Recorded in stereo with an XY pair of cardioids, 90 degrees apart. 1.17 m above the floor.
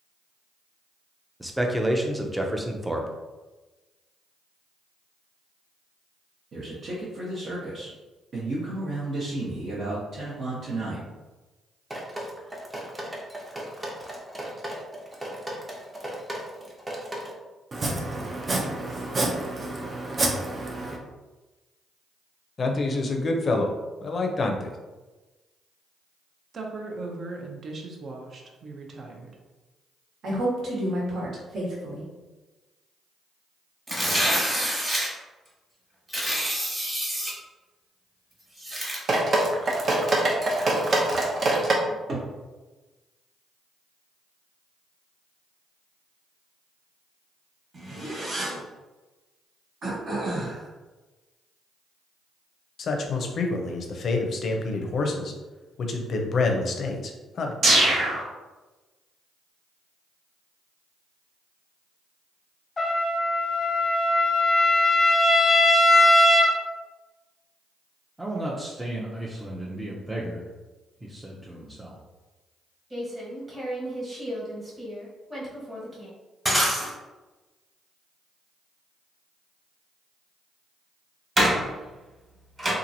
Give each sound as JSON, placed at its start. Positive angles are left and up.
{"t": 1.4, "sound": "a man speaking", "azimuth_deg": -5, "distance_m": 0.5}
{"t": 6.5, "sound": "a man speaking", "azimuth_deg": -50, "distance_m": 0.8}
{"t": 11.9, "sound": "dripping", "azimuth_deg": -15, "distance_m": 0.7}
{"t": 17.7, "sound": "chopping", "azimuth_deg": -35, "distance_m": 0.5}
{"t": 22.6, "sound": "a man speaking", "azimuth_deg": 45, "distance_m": 0.5}
{"t": 26.5, "sound": "a woman speaking", "azimuth_deg": -50, "distance_m": 0.6}
{"t": 30.2, "sound": "a woman speaking", "azimuth_deg": -60, "distance_m": 1.3}
{"t": 33.9, "sound": "tearing paper", "azimuth_deg": -20, "distance_m": 1.3}
{"t": 39.1, "sound": "dripping", "azimuth_deg": -50, "distance_m": 0.7}
{"t": 41.9, "sound": "a cupboard door", "azimuth_deg": -50, "distance_m": 1.1}
{"t": 47.7, "sound": "a zipper", "azimuth_deg": -35, "distance_m": 1.3}
{"t": 49.8, "sound": "throat clearing", "azimuth_deg": -65, "distance_m": 1.7}
{"t": 52.8, "sound": "a man speaking", "azimuth_deg": 60, "distance_m": 0.5}
{"t": 57.6, "sound": "a whoosh", "azimuth_deg": -65, "distance_m": 1.1}
{"t": 62.8, "sound": "a trumpet", "azimuth_deg": 25, "distance_m": 0.6}
{"t": 68.2, "sound": "a man speaking", "azimuth_deg": -10, "distance_m": 0.5}
{"t": 72.9, "sound": "a woman speaking", "azimuth_deg": -20, "distance_m": 1.3}
{"t": 76.5, "sound": "breaking glass", "azimuth_deg": -10, "distance_m": 1.3}
{"t": 81.4, "sound": "a door slam", "azimuth_deg": -25, "distance_m": 1.3}